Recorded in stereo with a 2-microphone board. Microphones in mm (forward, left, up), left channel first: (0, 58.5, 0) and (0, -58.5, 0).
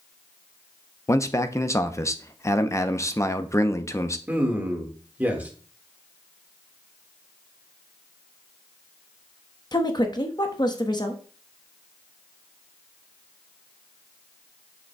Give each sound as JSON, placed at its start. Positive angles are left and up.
{"t": 1.1, "sound": "a man speaking", "side_deg": 25, "distance_m": 0.6}
{"t": 4.3, "sound": "a man speaking", "side_deg": -15, "distance_m": 1.8}
{"t": 9.7, "sound": "a woman speaking", "side_deg": 35, "distance_m": 1.0}